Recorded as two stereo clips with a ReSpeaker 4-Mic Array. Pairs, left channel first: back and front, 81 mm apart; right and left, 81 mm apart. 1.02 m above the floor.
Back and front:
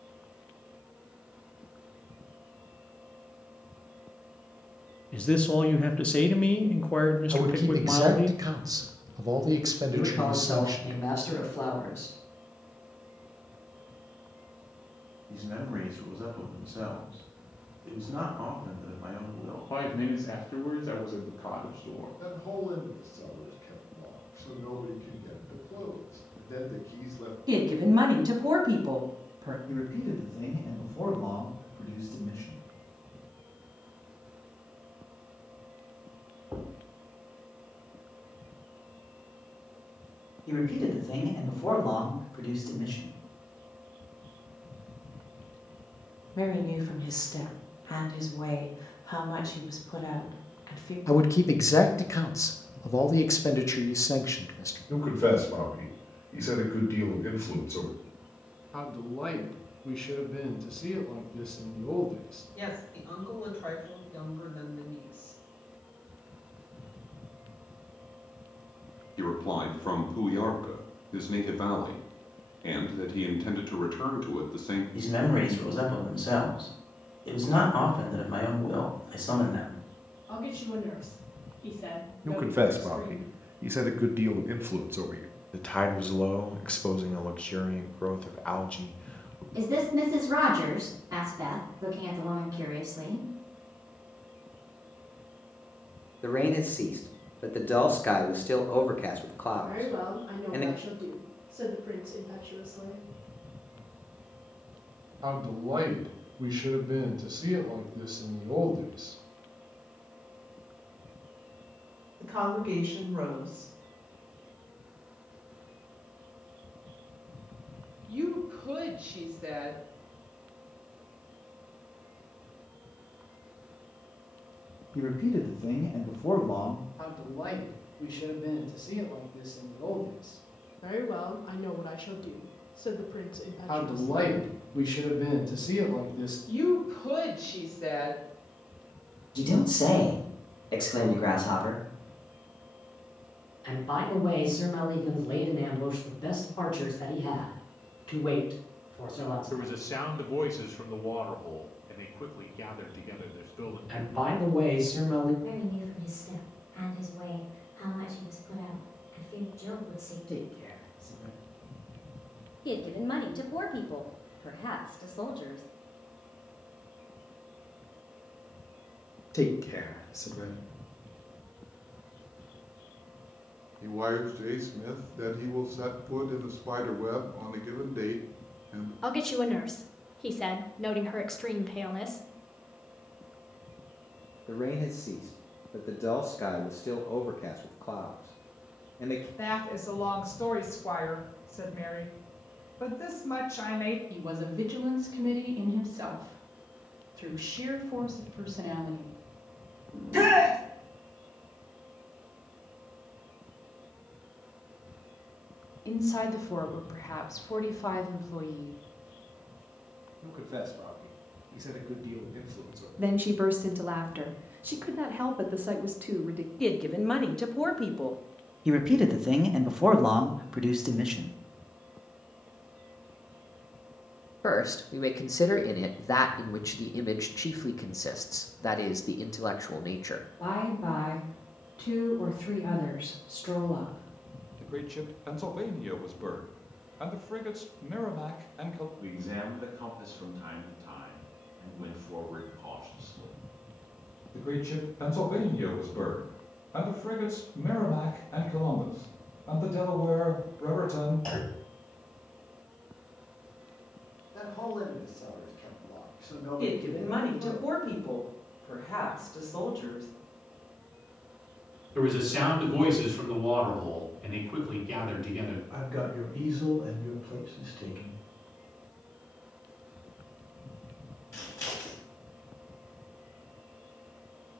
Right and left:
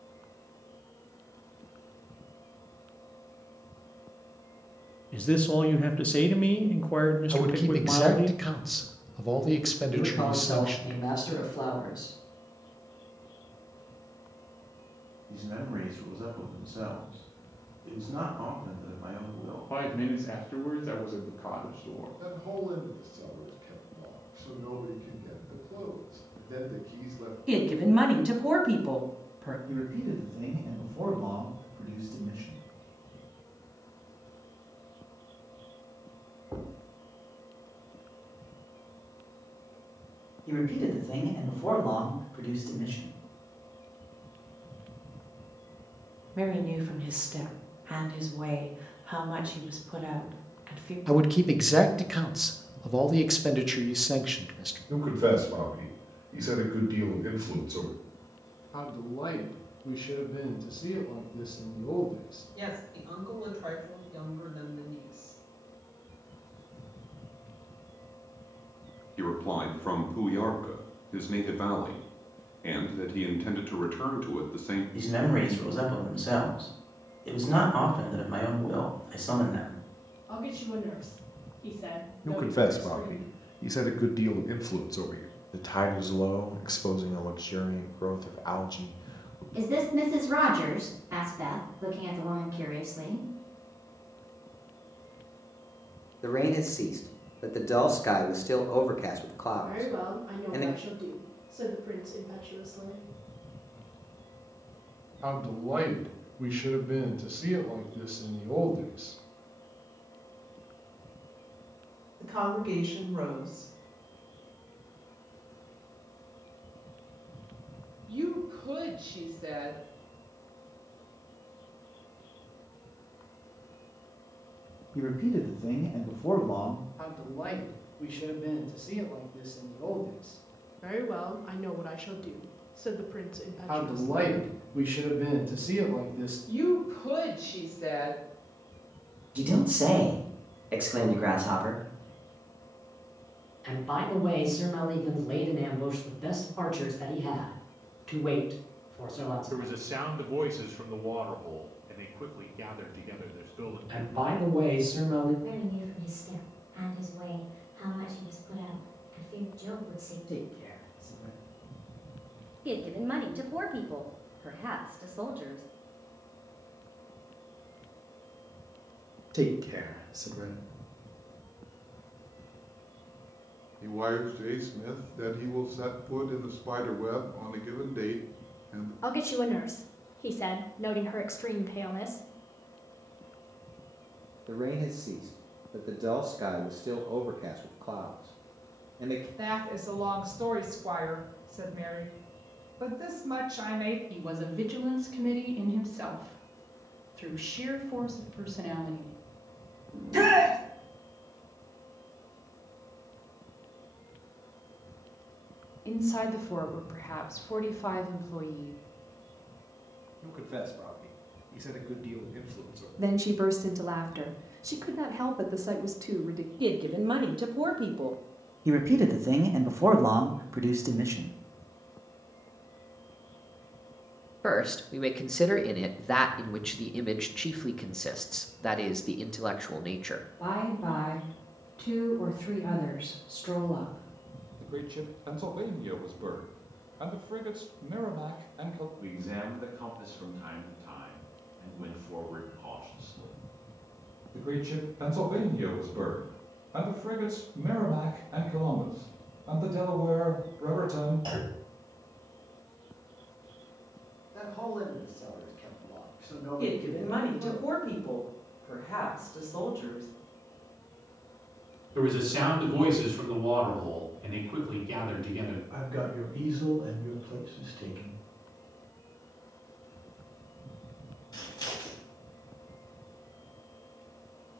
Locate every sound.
5.1 s a man speaking: 135° right, 0.6 m
7.3 s a man speaking: straight ahead, 0.8 m
9.9 s a man speaking: 130° right, 2.5 m
15.3 s a man speaking: 65° left, 1.3 m
19.7 s a man speaking: 145° right, 0.9 m
22.2 s a man speaking: 130° left, 1.8 m
27.5 s a woman speaking: 20° left, 1.2 m
29.7 s a man speaking: 125° left, 1.5 m
36.5 s a thud: 55° left, 1.3 m
40.5 s a man speaking: 150° right, 2.5 m
46.4 s a woman speaking: 160° left, 1.2 m
51.1 s a man speaking: 175° left, 0.6 m
54.9 s a man speaking: 125° left, 2 m
58.7 s a man speaking: 100° right, 1.2 m
62.5 s a woman speaking: 115° left, 2 m
69.2 s a man speaking: 155° right, 1.3 m
74.9 s a man speaking: 165° right, 3 m
80.3 s a woman speaking: 130° right, 3 m
82.2 s a man speaking: 60° right, 0.7 m
85.5 s a man speaking: 105° right, 0.8 m
89.5 s a woman speaking: 40° left, 3 m
96.2 s a man speaking: 125° right, 0.8 m
99.7 s a woman speaking: 65° left, 1.6 m
105.2 s a man speaking: 30° left, 1.1 m
112.2 s a woman speaking: 65° left, 3 m
118.1 s a woman speaking: 75° left, 1.3 m
125.0 s a man speaking: 140° right, 0.6 m
127.0 s a man speaking: 165° right, 1.5 m
130.8 s a woman speaking: 170° right, 1.0 m
133.7 s a man speaking: 155° left, 1.5 m
136.5 s a woman speaking: 140° right, 2 m
139.3 s a man speaking: 160° left, 1.7 m
143.6 s a man speaking: straight behind, 3 m
149.5 s a man speaking: 135° left, 1.2 m
153.9 s a man speaking: 90° left, 2.5 m
155.4 s a woman speaking: 125° left, 2 m
160.3 s a man speaking: 105° right, 1.3 m
162.7 s a woman speaking: 160° left, 1.2 m
169.3 s a man speaking: 130° left, 1.0 m
173.8 s a man speaking: 40° left, 0.9 m
179.0 s a woman speaking: 100° right, 0.7 m
184.5 s a man speaking: 125° left, 0.6 m
189.4 s a woman speaking: 125° left, 1.0 m
194.1 s a woman speaking: 40° left, 1.5 m
199.9 s a shout: 60° left, 3 m
205.8 s a woman speaking: 140° right, 0.8 m
210.2 s a man speaking: 25° left, 1.4 m
213.0 s a woman speaking: 60° left, 0.8 m
216.6 s a woman speaking: 95° left, 0.8 m
218.7 s a man speaking: 80° left, 0.7 m
224.4 s a man speaking: 170° right, 0.6 m
230.4 s a woman speaking: 160° right, 1.5 m
234.6 s a man speaking: 90° left, 0.9 m
239.0 s a man speaking: 45° left, 3.5 m
244.3 s a man speaking: 130° left, 1.5 m
251.2 s a clunk: 100° left, 2.5 m
254.3 s a man speaking: 150° right, 2.5 m
256.6 s a woman speaking: 140° right, 3 m
261.9 s a man speaking: 85° left, 3.5 m
265.7 s a man speaking: 80° left, 2.5 m
271.3 s scissors: 125° right, 2 m